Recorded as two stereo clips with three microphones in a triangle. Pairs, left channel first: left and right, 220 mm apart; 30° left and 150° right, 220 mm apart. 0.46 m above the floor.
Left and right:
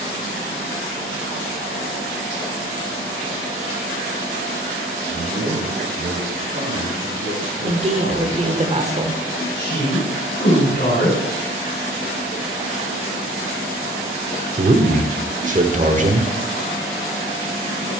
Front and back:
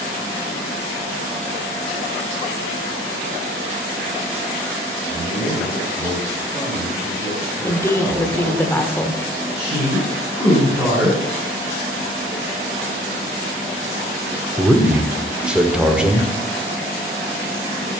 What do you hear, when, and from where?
5.1 s a man speaking: 70° right, 2.5 m
7.6 s a woman speaking: 45° right, 1.0 m
9.6 s a woman speaking: 125° left, 3.5 m
14.6 s a man speaking: 65° right, 1.2 m